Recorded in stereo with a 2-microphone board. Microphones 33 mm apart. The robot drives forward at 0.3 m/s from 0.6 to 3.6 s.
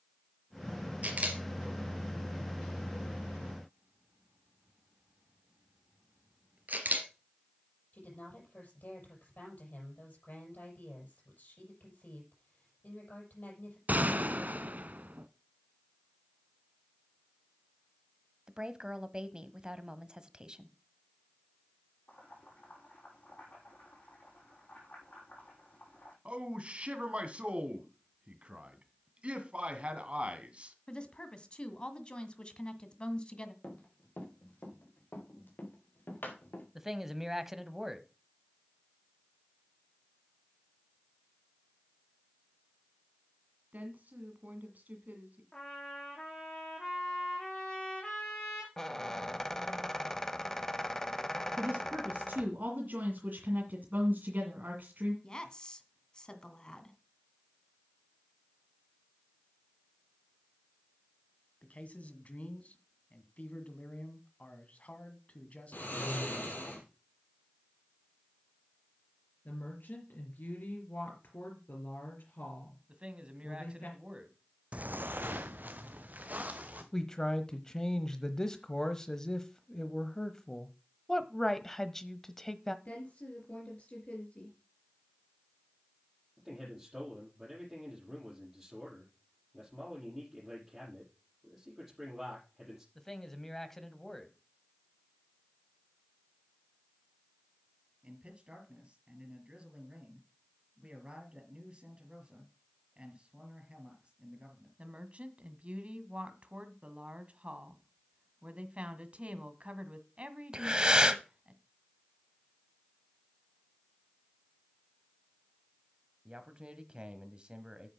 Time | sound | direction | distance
1.0 | a camera shutter | 45° right (ahead or behind) | 3 m
7.9 | a woman speaking | 55° left (ahead or behind) | 7 m
13.9 | a gunshot | 55° right (ahead or behind) | 0.7 m
18.5 | a woman speaking | 25° right (ahead or behind) | 1.1 m
22.1 | boiling | 55° left (ahead or behind) | 6.5 m
26.2 | a man speaking | 35° right (ahead or behind) | 2 m
30.9 | a woman speaking | 30° left (ahead or behind) | 1.7 m
33.6 | running footsteps | 45° left (ahead or behind) | 4 m
36.8 | a man speaking | 10° right (ahead or behind) | 1.1 m
43.7 | a woman speaking | 55° right (ahead or behind) | 2 m
45.5 | a trumpet | 20° left (ahead or behind) | 3 m
48.8 | a squeak | 15° left (ahead or behind) | 0.9 m
51.5 | a woman speaking | 55° right (ahead or behind) | 2.5 m
55.2 | a woman speaking | 25° left (ahead or behind) | 1.7 m
61.6 | a man speaking | 45° left (ahead or behind) | 2 m
65.7 | snoring | 65° left (ahead or behind) | 4 m
69.5 | a woman speaking | 70° left (ahead or behind) | 3.5 m
72.9 | a man speaking | 35° right (ahead or behind) | 2 m
74.7 | footsteps | 35° right (ahead or behind) | 0.5 m
76.9 | a man speaking | 15° left (ahead or behind) | 1.0 m
81.1 | a woman speaking | 10° left (ahead or behind) | 0.9 m
82.8 | a woman speaking | 45° left (ahead or behind) | 3.5 m
86.4 | a man speaking | 10° right (ahead or behind) | 5.5 m
93.0 | a man speaking | 10° left (ahead or behind) | 1.5 m
98.0 | a man speaking | 30° right (ahead or behind) | 5.5 m
104.8 | a woman speaking | 40° right (ahead or behind) | 1.6 m
110.5 | breathing | 25° right (ahead or behind) | 0.9 m
116.2 | a man speaking | 30° right (ahead or behind) | 1.5 m